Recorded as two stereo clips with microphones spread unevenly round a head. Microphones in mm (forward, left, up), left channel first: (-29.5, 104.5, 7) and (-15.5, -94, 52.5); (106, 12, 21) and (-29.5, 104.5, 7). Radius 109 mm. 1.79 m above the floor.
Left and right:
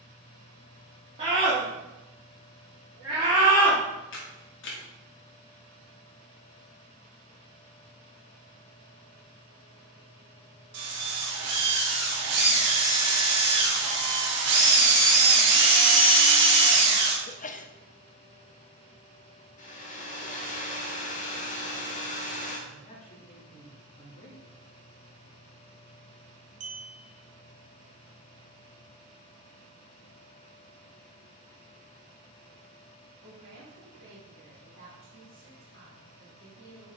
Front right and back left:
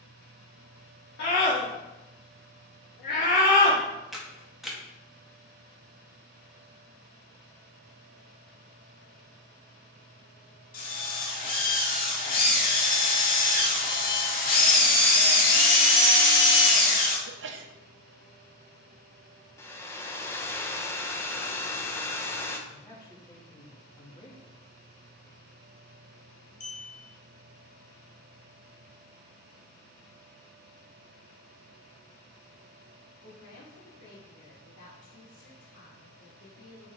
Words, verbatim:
Well, Graham could have baked it about two eastern time, but give me a little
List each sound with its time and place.
1.2 s a scream: 25° right, 2.5 m; by 3.8 s 15° right, 4 m
4.1 s a camera shutter: 55° left, 1.9 m
10.7 s a drill: 70° right, 2 m
17.3 s a sneeze: 150° left, 0.9 m
19.6 s a hair dryer: 35° left, 1.2 m
22.7 s a man speaking: 30° left, 2.5 m
26.6 s a clink: 60° right, 1.3 m
33.2 s a woman speaking: 45° right, 3 m